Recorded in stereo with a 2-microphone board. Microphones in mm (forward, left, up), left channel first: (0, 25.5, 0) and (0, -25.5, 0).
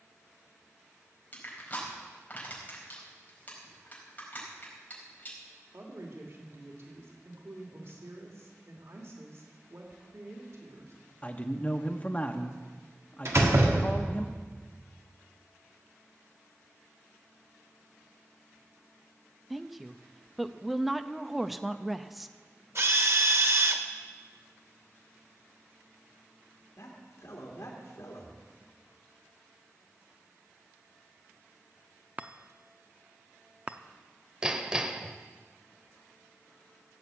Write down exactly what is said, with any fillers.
Other Egyptian deities, including Osiris and Isis, wept creative tears. I didn't know him from Adam. I tried calling him. Thank you, but will not your horse want rest? That fellow, that fellow.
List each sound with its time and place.
1.3 s crushing: 30° left (ahead or behind), 5 m
5.7 s a woman speaking: 55° right (ahead or behind), 2.5 m
11.2 s a man speaking: 25° left (ahead or behind), 0.9 m
13.2 s a door slam: 55° right (ahead or behind), 1.7 m
19.5 s a woman speaking: centre (ahead or behind), 0.7 m
22.8 s a drill: 55° right (ahead or behind), 1.1 m
26.8 s a man speaking: 75° left (ahead or behind), 2.5 m
32.2 s a chime: 30° right (ahead or behind), 0.6 m
34.4 s hammering: 15° right (ahead or behind), 0.9 m